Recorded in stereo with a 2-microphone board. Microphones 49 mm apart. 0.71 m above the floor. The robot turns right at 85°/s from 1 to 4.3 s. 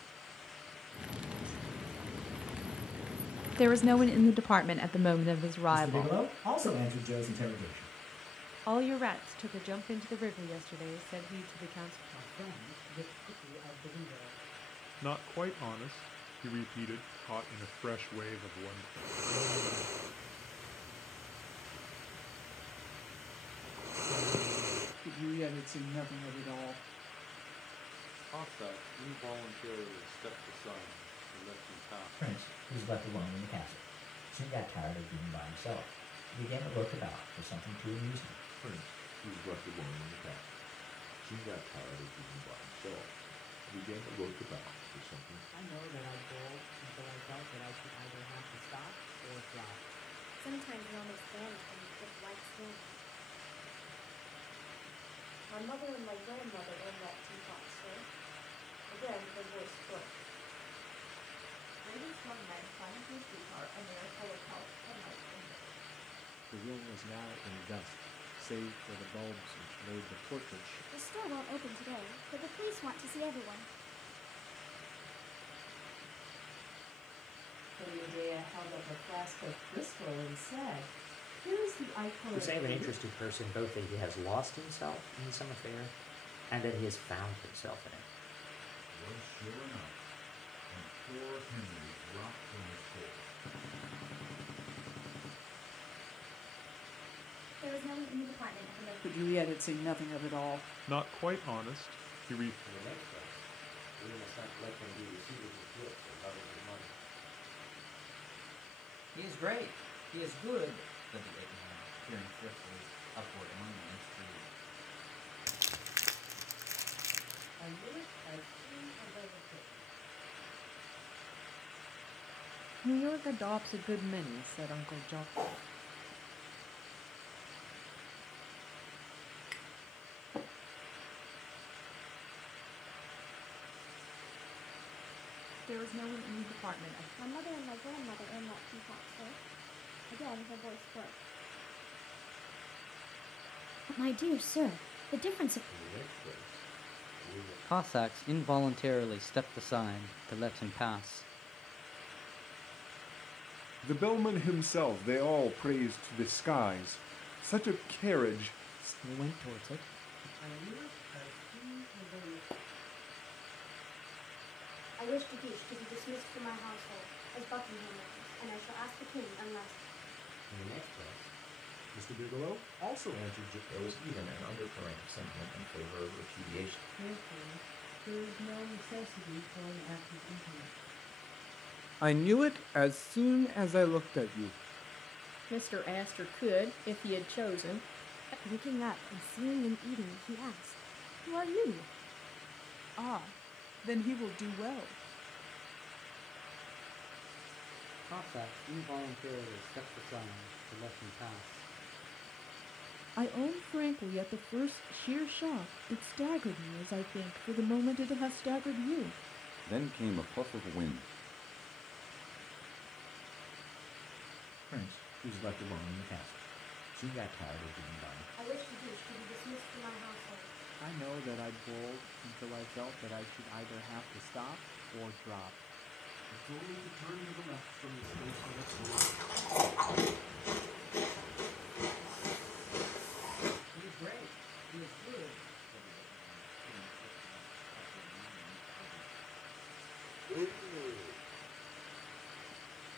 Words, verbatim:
There was no one in the department at the moment of his arrival. Mister Bigelow also answered Joe's interrogation. All your rats took a jump into the river yesterday, said he to the council. My friend looked quickly out the window. Not quite honest, he repeated, caught in a fresh wave of wonder. But Yuriette had seen nothing of it all. Hostile, you voluntarily stepped aside and left him pass. Prince was left alone in the castle. Soon got tired of being by himself. He began to look about for something to amuse him. Prince was left alone in the castle. Soon got tired of being by himself. He began to look about for something. I know that I bowled until I felt that I should either have to stop or fly. Sometimes it almost vanished in the thick white skin. My mother and my grandmother owned that teapot, sir. Again, her voice shook. Ladies, young men climbed to a sweetheart, and they are full of health and light and light. The room was now in dusk, save for the bulbs which made the portrait. The store won't open today, but the police want to see everyone. Cleodea held up a flask of crystal and said, "Here is the icon." Was I an interested person both that he has lost himself in some affair, and that he has found himself in it? Well, sure enough, and poor Henry dropped from his horse. There was no one in the department at the moment. But Juliet had seen nothing of it all. Not quite honest, he read. In the next place, we must not let them be received with gifts or lovers of money. He is great. He is good, said the old man, peering thriftily upward among them trees. I knew it as soon as I was there. New York adopts a good many, said Uncle Jock. There was no one in the department. My mother and my grandmother owned that teapot, sir. Again, her voice broke. My dear sir, the difference of... Cossacks involuntarily stepped aside to let him pass. The bellman himself, they all praised to the skies. Such a carriage. They went towards it. I knew it as soon as they... I wish the Guiche to be dismissed from my household as Buckingham was, and I shall ask the king unless... In the next place, Mister Bigelow also answered. There was even an undercurrent of sentiment in favor of repudiation. Therefore, there is no necessity for an active intellect. I knew it as soon as I looked at you. Mister Astor could, if he had chosen. Looking up and seeing them eating, he asked, "Who are you?" Ah, then he will do well. Cossacks involuntarily stepped aside to let him pass. I own frankly at the first sheer shock, it staggered me, as I think, for the moment it has staggered you. Then came a puff of wind. Prince was left alone in the castle. She got tired of being by. I wish the Guiche to be dismissed from my household. I know that I bowled until I felt that I should either have to stop or drop. It's only to turn to the left from the station next door. He is great. He is good.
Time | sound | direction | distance
3.6 | a woman speaking | 30° right | 0.6 m
5.7 | a man speaking | 75° right (ahead or behind) | 7 m
8.7 | a woman speaking | 25° right (ahead or behind) | 0.7 m
12.1 | a man speaking | 75° right (ahead or behind) | 3 m
15.0 | a man speaking | 20° left (ahead or behind) | 0.5 m
19.0 | snoring | 65° right (ahead or behind) | 0.6 m
25.1 | a woman speaking | 45° left (ahead or behind) | 1.3 m
28.3 | a man speaking | 10° left (ahead or behind) | 1.8 m
32.2 | a man speaking | 75° left (ahead or behind) | 4.5 m
38.6 | a man speaking | 15° right (ahead or behind) | 1.6 m
45.5 | a man speaking | 65° left (ahead or behind) | 2 m
50.4 | a woman speaking | 10° left (ahead or behind) | 2 m
55.5 | a woman speaking | 65° left (ahead or behind) | 4 m
61.8 | a woman speaking | 70° right (ahead or behind) | 5.5 m
66.5 | a man speaking | 5° right (ahead or behind) | 1.0 m
70.9 | a woman speaking | 60° right (ahead or behind) | 1.4 m
77.8 | a woman speaking | 65° right (ahead or behind) | 5 m
82.3 | a man speaking | 55° left (ahead or behind) | 2 m
88.8 | a man speaking | 55° right (ahead or behind) | 5.5 m
93.5 | a gunshot | 65° left (ahead or behind) | 2.5 m
97.6 | a woman speaking | 55° right (ahead or behind) | 4.5 m
99.0 | a woman speaking | 40° left (ahead or behind) | 1.3 m
100.9 | a man speaking | 15° right (ahead or behind) | 0.6 m
102.7 | a man speaking | 60° left (ahead or behind) | 4 m
109.2 | a man speaking | 80° right | 3.5 m
115.5 | crumpling | 80° right | 0.6 m
117.6 | a man speaking | 75° right (ahead or behind) | 4.5 m
122.8 | a woman speaking | 35° right (ahead or behind) | 0.8 m
125.3 | a whoosh | 85° right | 6 m
129.5 | tapping | 10° right (ahead or behind) | 1.4 m
135.7 | a woman speaking | 45° right (ahead or behind) | 1.3 m
137.2 | a woman speaking | 45° left (ahead or behind) | 1.5 m
143.9 | a woman speaking | 25° left (ahead or behind) | 1.0 m
145.7 | a man speaking | 70° left (ahead or behind) | 3 m
147.7 | a man speaking | 20° left (ahead or behind) | 0.6 m
153.8 | a man speaking | 35° left (ahead or behind) | 0.9 m
159.0 | a man speaking | 15° left (ahead or behind) | 0.8 m
160.4 | a man speaking | 55° right (ahead or behind) | 6 m
162.5 | a splash | 40° left (ahead or behind) | 1.0 m
165.0 | a woman speaking | 70° left (ahead or behind) | 4 m
170.5 | a man speaking | 60° left (ahead or behind) | 4.5 m
171.9 | a man speaking | 60° right (ahead or behind) | 1.9 m
173.7 | a man speaking | 30° right (ahead or behind) | 2.5 m
177.0 | a woman speaking | 50° right (ahead or behind) | 3 m
182.0 | a man speaking | 5° right (ahead or behind) | 0.6 m
185.5 | a woman speaking | 35° left (ahead or behind) | 0.9 m
188.4 | a woman speaking | 15° right (ahead or behind) | 0.5 m
193.0 | a woman speaking | 5° right (ahead or behind) | 0.9 m
198.1 | a man speaking | 70° right (ahead or behind) | 1.3 m
203.2 | a woman speaking | 40° right (ahead or behind) | 0.9 m
209.7 | a man speaking | 40° right (ahead or behind) | 1.0 m
214.7 | a man speaking | 55° left (ahead or behind) | 1.4 m
218.4 | a woman speaking | 60° right (ahead or behind) | 4.5 m
220.8 | a man speaking | 60° right (ahead or behind) | 1.0 m
226.3 | a man speaking | 85° right | 5.5 m
228.0 | chewing | 55° left (ahead or behind) | 3 m
233.7 | a man speaking | 80° right | 5 m
240.3 | a blender | 50° right (ahead or behind) | 0.7 m